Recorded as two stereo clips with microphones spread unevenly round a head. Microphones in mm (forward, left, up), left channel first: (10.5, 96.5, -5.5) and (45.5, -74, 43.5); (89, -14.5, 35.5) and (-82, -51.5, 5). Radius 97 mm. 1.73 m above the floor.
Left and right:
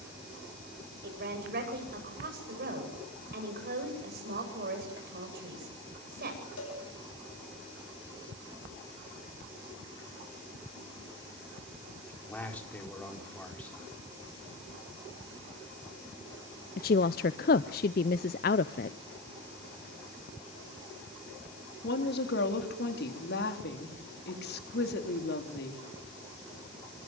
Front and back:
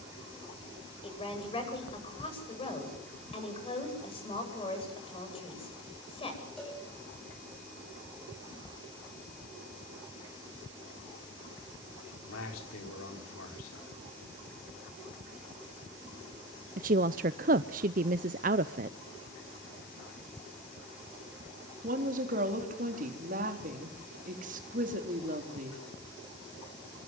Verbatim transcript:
It ran directly across the road and enclosed a small forest of tall trees. Set. Last they were on the far side. If she lost her cook, she'd be Missus Out-of-Fit. One was a girl of twenty, laughing, exquisitely lovely.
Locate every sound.
1.0 s a woman speaking: 45° right, 9.5 m
6.6 s a cowbell: 100° left, 9.5 m
12.1 s a man speaking: 20° left, 5 m
16.8 s a woman speaking: 145° left, 0.6 m
21.8 s a woman speaking: 140° left, 3.5 m